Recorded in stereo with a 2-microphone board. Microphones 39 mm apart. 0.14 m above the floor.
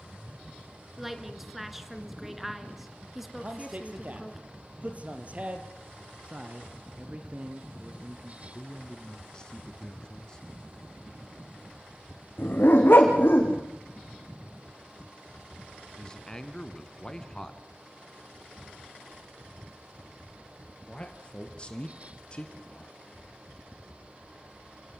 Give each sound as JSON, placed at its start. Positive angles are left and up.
{"t": 1.0, "sound": "a woman speaking", "side_deg": -5, "distance_m": 2.0}
{"t": 3.4, "sound": "a man speaking", "side_deg": -35, "distance_m": 3.0}
{"t": 6.2, "sound": "a man speaking", "side_deg": -30, "distance_m": 1.2}
{"t": 8.4, "sound": "a man speaking", "side_deg": 20, "distance_m": 1.4}
{"t": 12.4, "sound": "a dog barking", "side_deg": 65, "distance_m": 3.5}
{"t": 16.0, "sound": "a man speaking", "side_deg": 20, "distance_m": 1.6}
{"t": 20.9, "sound": "a man speaking", "side_deg": 25, "distance_m": 2.5}